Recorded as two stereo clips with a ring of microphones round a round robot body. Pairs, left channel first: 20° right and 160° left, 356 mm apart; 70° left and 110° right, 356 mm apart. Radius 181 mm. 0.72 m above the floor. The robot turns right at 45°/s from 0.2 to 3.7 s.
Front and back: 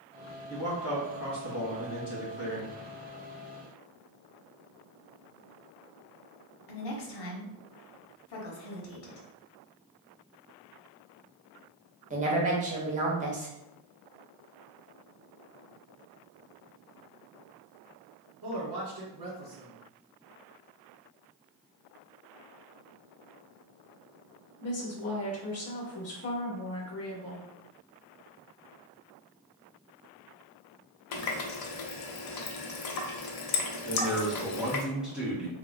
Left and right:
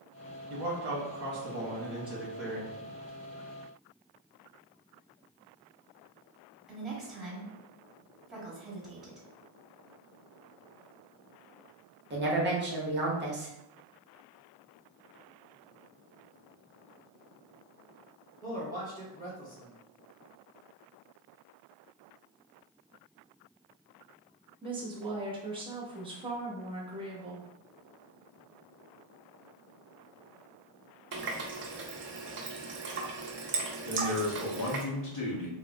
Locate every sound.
0.5 s a man speaking: 100° right, 1.2 m; by 2.8 s 5° left, 1.2 m
6.7 s a woman speaking: 25° right, 1.2 m
12.1 s a woman speaking: 150° right, 0.9 m
18.4 s a man speaking: 130° left, 1.8 m
24.6 s a woman speaking: 45° right, 1.0 m
31.1 s a running tap: 55° right, 0.6 m
33.9 s a man speaking: 70° left, 1.6 m